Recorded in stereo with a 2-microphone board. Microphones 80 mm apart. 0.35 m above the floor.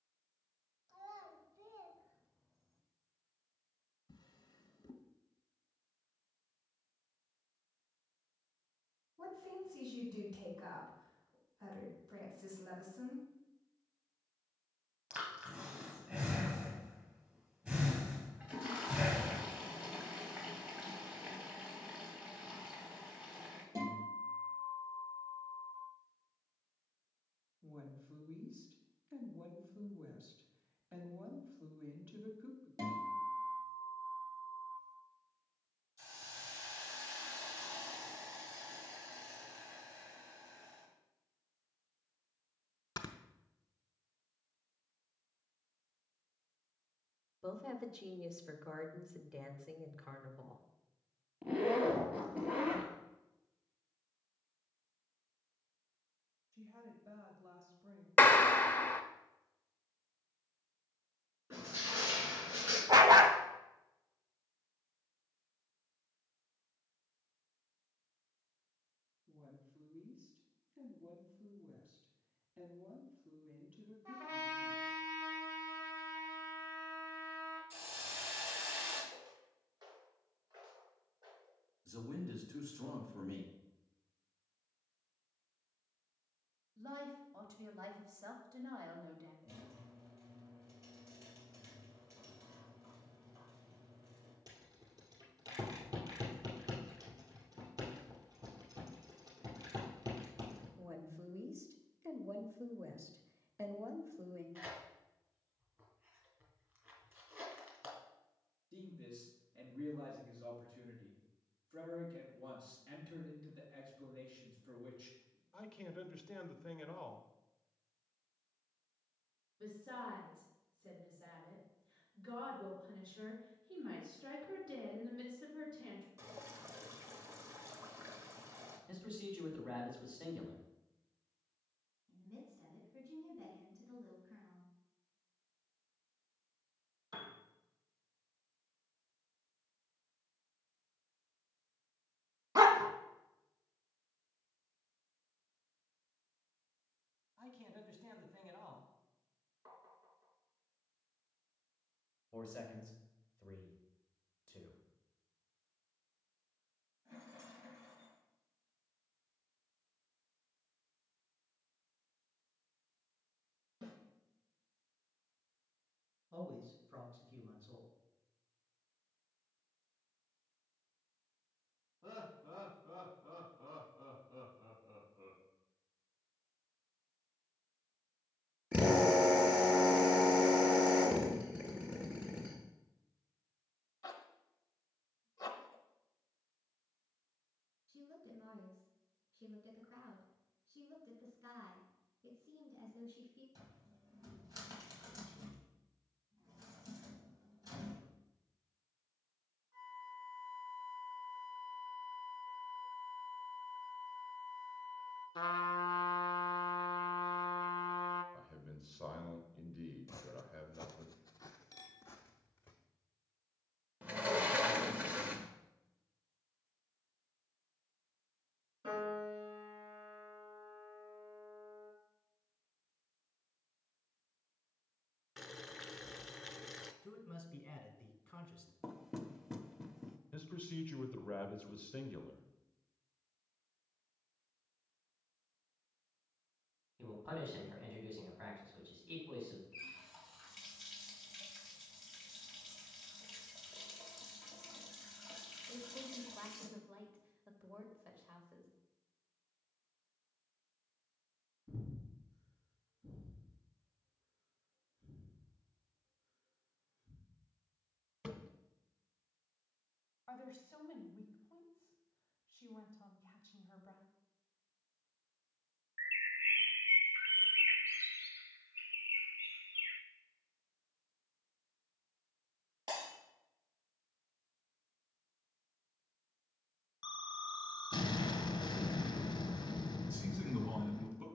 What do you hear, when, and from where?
0.9 s a child speaking: 55° right (ahead or behind), 1.7 m; by 2.8 s 15° left (ahead or behind), 1.1 m
4.1 s a drawer: 65° left (ahead or behind), 0.9 m
9.2 s a woman speaking: 65° right (ahead or behind), 3.5 m
15.1 s breathing: 15° right (ahead or behind), 2.5 m
18.4 s a toilet flushing: 15° right (ahead or behind), 2.5 m
23.8 s a guitar: 45° right (ahead or behind), 4.5 m
27.6 s a woman speaking: 25° right (ahead or behind), 2.0 m
32.8 s a guitar: 50° right (ahead or behind), 2 m
36.0 s a hiss: 40° right (ahead or behind), 2 m
43.0 s snoring: 55° left (ahead or behind), 0.6 m
47.4 s a woman speaking: 10° right (ahead or behind), 1.0 m
51.4 s a zipper: 20° right (ahead or behind), 1.5 m
56.5 s a woman speaking: 45° right (ahead or behind), 1.3 m
58.2 s a clap: 25° left (ahead or behind), 0.6 m
61.5 s crushing: 35° right (ahead or behind), 4 m
62.9 s a dog barking: 55° right (ahead or behind), 0.8 m
69.3 s a woman speaking: 20° right (ahead or behind), 3 m
74.0 s a trumpet: 35° right (ahead or behind), 1.8 m
77.7 s a hiss: 30° right (ahead or behind), 2 m
79.1 s footsteps: 60° right (ahead or behind), 3 m; by 81.6 s 65° right (ahead or behind), 6 m
81.8 s a man speaking: 35° right (ahead or behind), 2 m
86.8 s a woman speaking: 50° right (ahead or behind), 1.6 m
89.4 s a squeak: 35° right (ahead or behind), 1.9 m
94.5 s a rattle: 50° right (ahead or behind), 2 m
100.8 s a woman speaking: 35° right (ahead or behind), 1.0 m
104.5 s tearing paper: 25° right (ahead or behind), 2 m
108.7 s a man speaking: 70° right (ahead or behind), 3.5 m
115.5 s a man speaking: 10° left (ahead or behind), 0.8 m
119.6 s a woman speaking: 70° right (ahead or behind), 4 m
126.2 s dripping: 35° right (ahead or behind), 1.0 m
128.9 s a man speaking: 15° right (ahead or behind), 2 m
132.1 s a woman speaking: 40° right (ahead or behind), 3 m
137.1 s a piano: 65° right (ahead or behind), 2 m
142.6 s a dog barking: 50° right (ahead or behind), 0.6 m
147.4 s a man speaking: 30° right (ahead or behind), 2 m
149.7 s tapping: 45° right (ahead or behind), 1.5 m
152.3 s a man speaking: 20° left (ahead or behind), 1.5 m
157.1 s a rattle: 40° right (ahead or behind), 4.5 m
163.8 s a snare drum: 65° right (ahead or behind), 4 m
166.3 s a man speaking: 35° right (ahead or behind), 3 m
172.0 s laughter: 45° right (ahead or behind), 3 m
178.7 s a drill: 20° right (ahead or behind), 1.8 m
184.0 s a zipper: 45° left (ahead or behind), 1.0 m
187.9 s a woman speaking: 35° right (ahead or behind), 4.5 m
193.6 s a cupboard door: 50° right (ahead or behind), 2 m
199.7 s a flute: 50° right (ahead or behind), 4.5 m
205.3 s a trumpet: 70° left (ahead or behind), 0.5 m
208.3 s a man speaking: centre (ahead or behind), 1.2 m
210.1 s footsteps: 40° left (ahead or behind), 0.6 m; by 212.7 s 25° left (ahead or behind), 1.3 m
211.7 s a clink: 45° left (ahead or behind), 1.2 m
214.0 s a sliding door: 20° right (ahead or behind), 0.7 m
218.8 s a piano: 80° right, 4 m
225.4 s boiling: centre (ahead or behind), 0.6 m
227.0 s a man speaking: 10° left (ahead or behind), 1.1 m
228.8 s knocking: 5° right (ahead or behind), 0.6 m
230.3 s a man speaking: 20° left (ahead or behind), 0.8 m
237.0 s a man speaking: 25° right (ahead or behind), 2 m
239.7 s a running tap: centre (ahead or behind), 1.4 m
245.7 s a woman speaking: 20° right (ahead or behind), 1.6 m
251.7 s breathing: 70° right (ahead or behind), 3 m
258.2 s a thud: 10° right (ahead or behind), 0.8 m
260.3 s a woman speaking: 30° left (ahead or behind), 1.8 m
266.0 s a bird: 35° right (ahead or behind), 0.5 m
272.9 s breaking glass: 60° right (ahead or behind), 4 m
277.0 s an explosion: 80° left, 0.7 m
280.1 s a man speaking: 25° right (ahead or behind), 2.5 m